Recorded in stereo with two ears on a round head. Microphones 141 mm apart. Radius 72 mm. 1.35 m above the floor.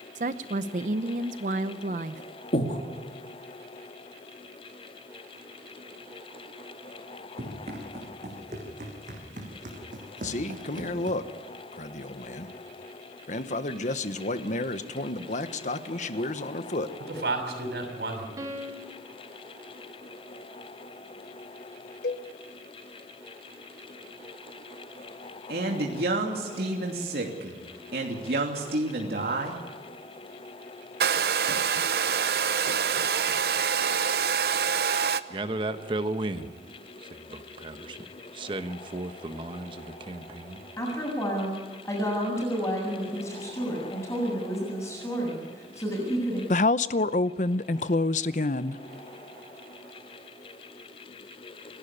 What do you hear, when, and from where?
0.1 s a woman speaking: 50° right (ahead or behind), 0.7 m
2.5 s breathing: 45° left (ahead or behind), 2.5 m
7.4 s running footsteps: 45° right (ahead or behind), 7.5 m; by 11.2 s 60° right (ahead or behind), 3.5 m
10.2 s a man speaking: 55° left (ahead or behind), 1.4 m
17.0 s a man speaking: 90° right, 7 m
18.4 s a piano: 25° right (ahead or behind), 1.6 m
22.0 s a cowbell: 70° left (ahead or behind), 1.4 m
25.5 s a man speaking: 70° right (ahead or behind), 3 m
31.0 s a hair dryer: 65° right (ahead or behind), 0.8 m
35.3 s a man speaking: 30° right (ahead or behind), 1.1 m
40.8 s a woman speaking: 15° left (ahead or behind), 7 m
46.5 s a woman speaking: 50° left (ahead or behind), 0.7 m